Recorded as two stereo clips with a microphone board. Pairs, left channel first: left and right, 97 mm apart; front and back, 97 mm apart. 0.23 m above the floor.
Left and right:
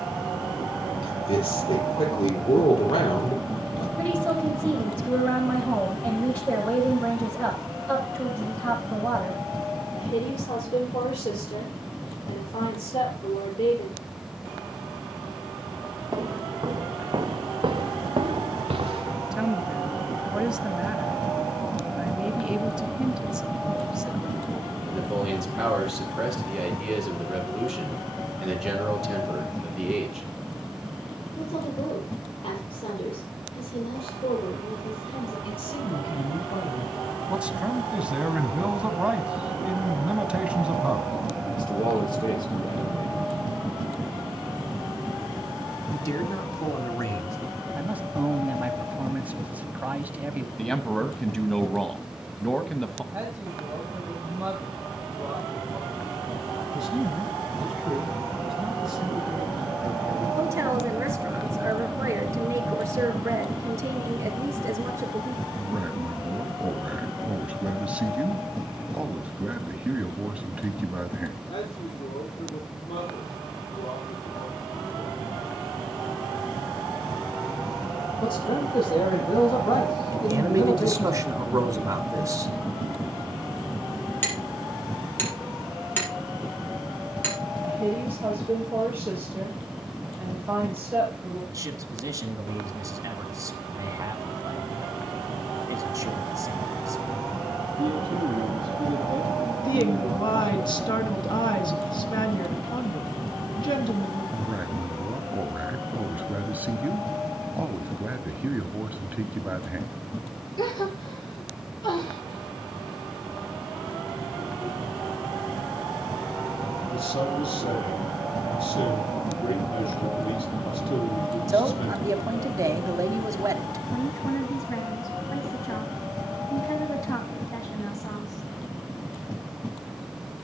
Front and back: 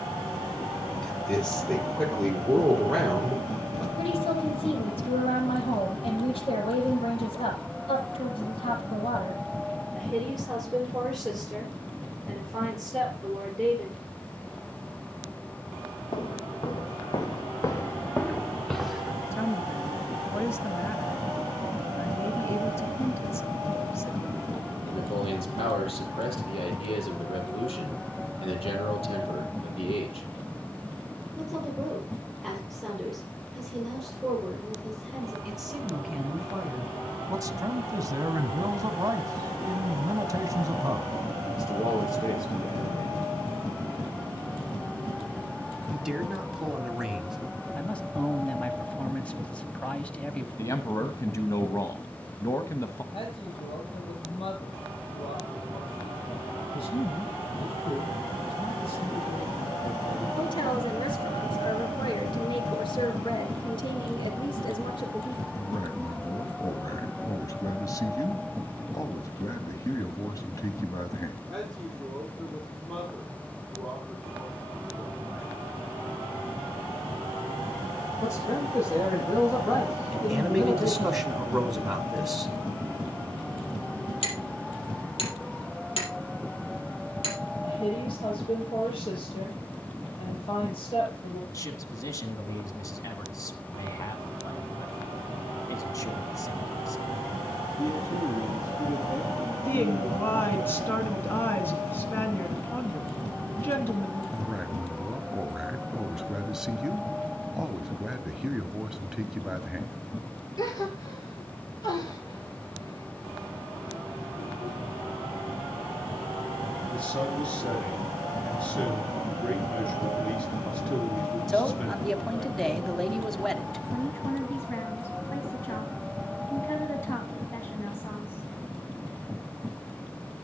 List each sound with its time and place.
1.0 s a man speaking: 80° left, 6.5 m
4.0 s a woman speaking: 15° left, 9.5 m
9.9 s a woman speaking: 85° left, 5 m
16.1 s footsteps: 35° right, 2 m; by 19.1 s 100° right, 1.1 m
19.3 s a woman speaking: 15° right, 1.3 m
24.9 s a man speaking: 5° right, 5 m
31.4 s a woman speaking: 85° left, 6 m
35.5 s a woman speaking: 95° left, 6 m
37.3 s a man speaking: 160° right, 1.1 m
41.5 s a man speaking: 55° left, 5 m
45.9 s a man speaking: 100° left, 1.6 m
47.8 s a man speaking: 50° right, 1.2 m
50.6 s a man speaking: 15° left, 1.1 m
53.1 s a man speaking: 15° right, 7 m
56.7 s a man speaking: 5° right, 3 m
60.4 s a woman speaking: 30° right, 3.5 m
65.5 s a man speaking: 20° right, 1.8 m
71.5 s a man speaking: 80° left, 8.5 m
78.2 s a man speaking: 60° left, 9 m
80.1 s a man speaking: 95° right, 1.5 m
84.2 s hammering: 20° left, 5 m
87.6 s a woman speaking: 20° right, 6 m
91.5 s a man speaking: 45° right, 2 m
97.8 s a man speaking: 45° right, 3 m
99.7 s a woman speaking: 65° left, 2.5 m
104.3 s a man speaking: 110° right, 1.0 m
110.6 s a gasp: 50° left, 2 m
116.9 s a man speaking: 75° left, 3.5 m
121.5 s a man speaking: 85° right, 1.2 m
123.9 s a woman speaking: 55° left, 1.7 m